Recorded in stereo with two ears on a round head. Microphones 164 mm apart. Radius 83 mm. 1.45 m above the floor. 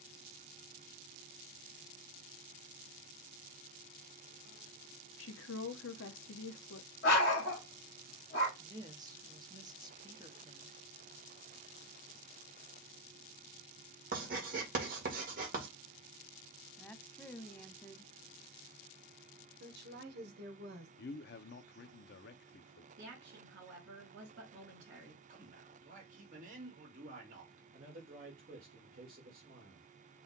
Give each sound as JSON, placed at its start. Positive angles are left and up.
{"t": 5.2, "sound": "a woman speaking", "side_deg": 80, "distance_m": 0.9}
{"t": 7.0, "sound": "a dog barking", "side_deg": 65, "distance_m": 2.0}
{"t": 8.6, "sound": "a woman speaking", "side_deg": -20, "distance_m": 1.2}
{"t": 14.1, "sound": "writing", "side_deg": -50, "distance_m": 1.9}
{"t": 16.8, "sound": "a woman speaking", "side_deg": 10, "distance_m": 0.6}
{"t": 19.6, "sound": "a woman speaking", "side_deg": -65, "distance_m": 1.2}
{"t": 21.0, "sound": "a man speaking", "side_deg": 60, "distance_m": 0.6}
{"t": 23.0, "sound": "a woman speaking", "side_deg": -70, "distance_m": 3.0}
{"t": 25.3, "sound": "a man speaking", "side_deg": -45, "distance_m": 2.0}
{"t": 27.7, "sound": "a man speaking", "side_deg": -50, "distance_m": 2.0}